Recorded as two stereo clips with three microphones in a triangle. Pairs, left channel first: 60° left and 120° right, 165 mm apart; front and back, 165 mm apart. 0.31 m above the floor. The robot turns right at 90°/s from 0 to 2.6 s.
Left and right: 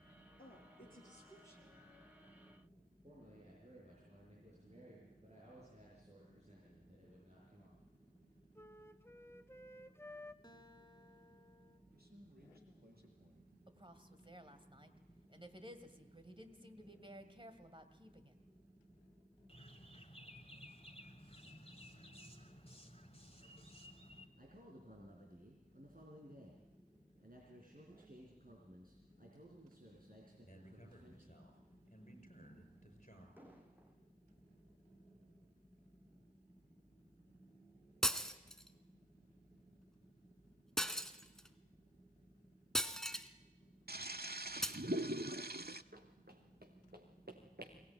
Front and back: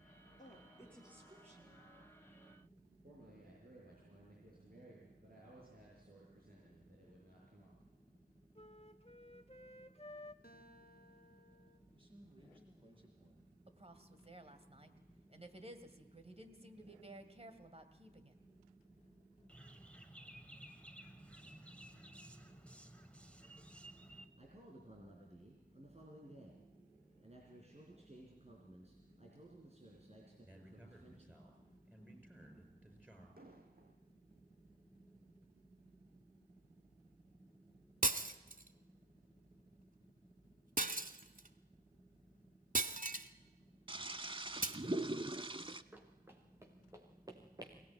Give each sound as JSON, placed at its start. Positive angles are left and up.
{"t": 0.4, "sound": "a woman speaking", "azimuth_deg": 35, "distance_m": 7.5}
{"t": 3.0, "sound": "a man speaking", "azimuth_deg": -165, "distance_m": 6.0}
{"t": 8.6, "sound": "a flute", "azimuth_deg": -5, "distance_m": 0.8}
{"t": 10.4, "sound": "a guitar", "azimuth_deg": -5, "distance_m": 1.8}
{"t": 11.9, "sound": "a man speaking", "azimuth_deg": -125, "distance_m": 8.0}
{"t": 13.7, "sound": "a woman speaking", "azimuth_deg": -160, "distance_m": 2.0}
{"t": 19.5, "sound": "a bird", "azimuth_deg": 80, "distance_m": 1.7}
{"t": 24.4, "sound": "a man speaking", "azimuth_deg": -135, "distance_m": 3.5}
{"t": 30.4, "sound": "a man speaking", "azimuth_deg": 100, "distance_m": 6.0}
{"t": 33.4, "sound": "an explosion", "azimuth_deg": 160, "distance_m": 3.0}
{"t": 38.0, "sound": "breaking glass", "azimuth_deg": 145, "distance_m": 0.9}
{"t": 43.9, "sound": "a toilet flushing", "azimuth_deg": -125, "distance_m": 0.6}
{"t": 45.9, "sound": "running footsteps", "azimuth_deg": -100, "distance_m": 4.0}